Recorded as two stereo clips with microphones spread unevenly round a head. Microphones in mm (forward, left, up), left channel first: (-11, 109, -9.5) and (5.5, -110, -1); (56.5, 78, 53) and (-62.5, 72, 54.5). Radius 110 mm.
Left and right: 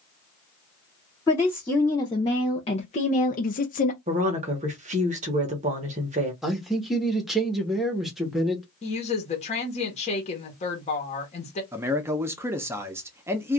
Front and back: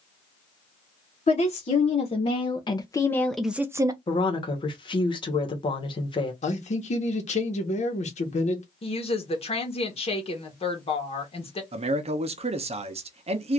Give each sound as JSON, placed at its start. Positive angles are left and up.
{"t": 1.3, "sound": "a woman speaking", "azimuth_deg": 15, "distance_m": 1.3}
{"t": 4.1, "sound": "a woman speaking", "azimuth_deg": -30, "distance_m": 1.1}
{"t": 6.4, "sound": "a man speaking", "azimuth_deg": 5, "distance_m": 1.1}
{"t": 8.8, "sound": "a woman speaking", "azimuth_deg": 35, "distance_m": 1.1}
{"t": 11.7, "sound": "a man speaking", "azimuth_deg": -165, "distance_m": 0.7}